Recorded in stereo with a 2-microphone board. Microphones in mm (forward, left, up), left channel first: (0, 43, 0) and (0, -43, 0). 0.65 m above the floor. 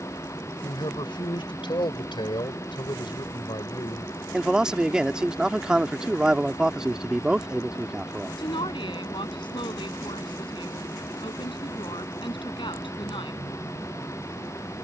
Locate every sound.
0.6 s a man speaking: 70° left (ahead or behind)
4.3 s a man speaking: 10° right (ahead or behind)
8.4 s a woman speaking: 75° left (ahead or behind)